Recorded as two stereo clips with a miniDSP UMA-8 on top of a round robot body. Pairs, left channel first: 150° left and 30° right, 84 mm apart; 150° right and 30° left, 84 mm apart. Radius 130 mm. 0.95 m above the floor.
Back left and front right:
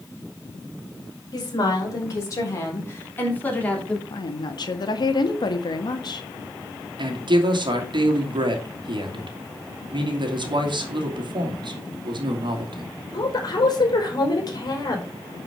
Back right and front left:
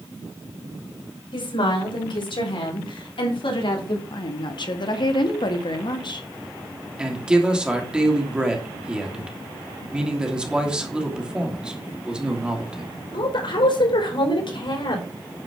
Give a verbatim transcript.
He smiled and kissed her hand and fluttered out the... I am not sure that I hate anybody very much. And give us our daily bread, he added, meaning that his wife's little performance was no novelty. Oh, but I will send her home in a cab.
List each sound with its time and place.
1.3 s a woman speaking: 165° right, 5.5 m; by 4.0 s 130° right, 3 m
4.1 s a woman speaking: 175° right, 1.8 m
7.0 s a woman speaking: 50° right, 2.5 m
13.1 s a woman speaking: 170° right, 4 m